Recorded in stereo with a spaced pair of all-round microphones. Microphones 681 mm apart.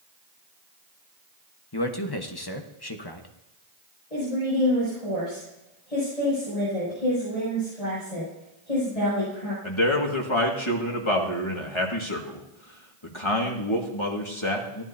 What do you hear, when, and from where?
1.7 s a man speaking: 35° left (ahead or behind), 1.3 m
4.1 s a woman speaking: 60° left (ahead or behind), 7.5 m
9.6 s a man speaking: 40° left (ahead or behind), 2 m